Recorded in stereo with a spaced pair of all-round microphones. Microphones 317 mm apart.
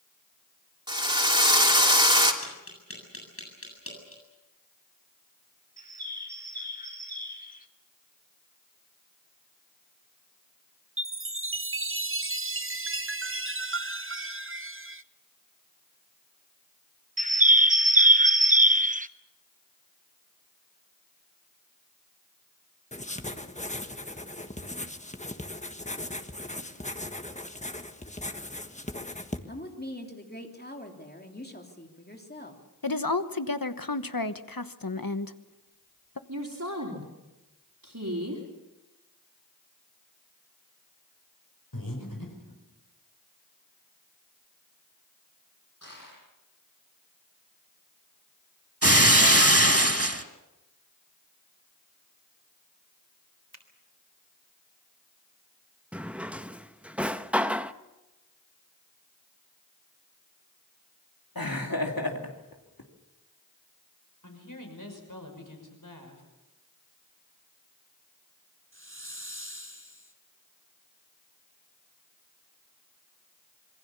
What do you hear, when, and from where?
0.9 s a drill: 15° right (ahead or behind), 3 m
2.4 s tapping: 40° left (ahead or behind), 8 m
5.8 s a bird: 25° left (ahead or behind), 1.8 m
11.0 s a chime: 40° right (ahead or behind), 0.6 m
17.2 s a bird: 25° right (ahead or behind), 0.8 m
22.9 s writing: 20° left (ahead or behind), 1.4 m
29.5 s a woman speaking: 30° left (ahead or behind), 3 m
32.8 s a woman speaking: 80° left, 1.3 m
36.3 s a woman speaking: 65° right (ahead or behind), 4 m
41.7 s breathing: 85° left, 5 m
45.8 s crushing: 45° left (ahead or behind), 8 m
48.8 s breaking glass: 40° right (ahead or behind), 1.5 m
53.5 s a finger snap: 70° right (ahead or behind), 3.5 m
55.9 s a drawer: 5° right (ahead or behind), 0.7 m
61.4 s laughter: 85° left, 3 m
64.2 s a woman speaking: 70° left (ahead or behind), 5.5 m
68.7 s a hiss: 40° right (ahead or behind), 3 m